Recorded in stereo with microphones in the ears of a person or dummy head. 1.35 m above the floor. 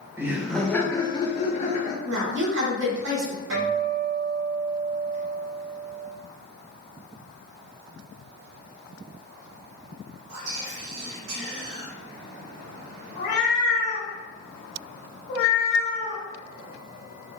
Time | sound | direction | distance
0.2 | laughter | 10° right (ahead or behind) | 0.7 m
2.0 | a woman speaking | 60° right (ahead or behind) | 1.4 m
3.5 | a guitar | 60° right (ahead or behind) | 1.5 m
10.3 | whispering | 75° right (ahead or behind) | 1.6 m
13.2 | a cat meowing | 50° left (ahead or behind) | 1.4 m